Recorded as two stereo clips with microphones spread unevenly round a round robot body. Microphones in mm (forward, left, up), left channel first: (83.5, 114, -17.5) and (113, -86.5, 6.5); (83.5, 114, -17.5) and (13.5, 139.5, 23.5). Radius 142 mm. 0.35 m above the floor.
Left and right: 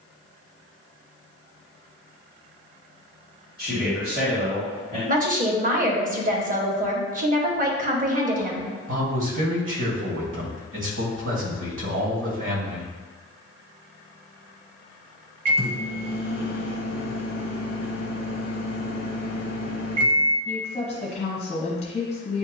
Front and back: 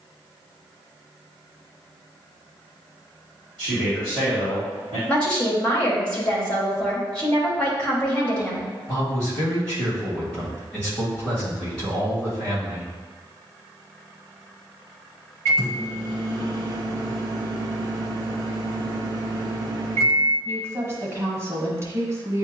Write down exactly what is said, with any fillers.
She made her say a little, and Much as she admired Mister Dennis Oglethorpe, she never quite comprehended him. Bob was very cheerful with them and spoke pleasantly to all the family. He accepts the counsel and takes leave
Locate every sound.
3.6 s a man speaking: 150° right, 1.7 m
5.1 s a woman speaking: 45° right, 1.1 m
8.9 s a man speaking: 80° right, 1.8 m
15.4 s a microwave: 135° right, 0.7 m
20.4 s a woman speaking: 85° left, 1.2 m